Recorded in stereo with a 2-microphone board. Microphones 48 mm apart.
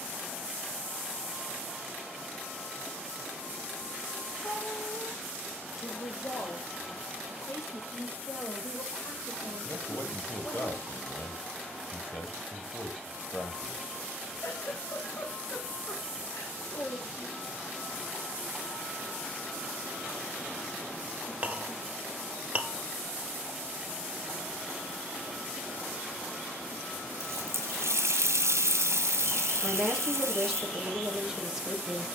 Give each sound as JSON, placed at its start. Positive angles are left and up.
{"t": 4.4, "sound": "a cat meowing", "side_deg": 75, "distance_m": 3.0}
{"t": 5.8, "sound": "a woman speaking", "side_deg": 65, "distance_m": 4.0}
{"t": 7.9, "sound": "a woman speaking", "side_deg": 30, "distance_m": 5.0}
{"t": 9.7, "sound": "a man speaking", "side_deg": 50, "distance_m": 5.0}
{"t": 14.4, "sound": "a giggle", "side_deg": 60, "distance_m": 5.5}
{"t": 21.4, "sound": "a clink", "side_deg": -25, "distance_m": 3.0}
{"t": 27.2, "sound": "a running tap", "side_deg": -70, "distance_m": 2.0}
{"t": 29.6, "sound": "a woman speaking", "side_deg": -10, "distance_m": 6.0}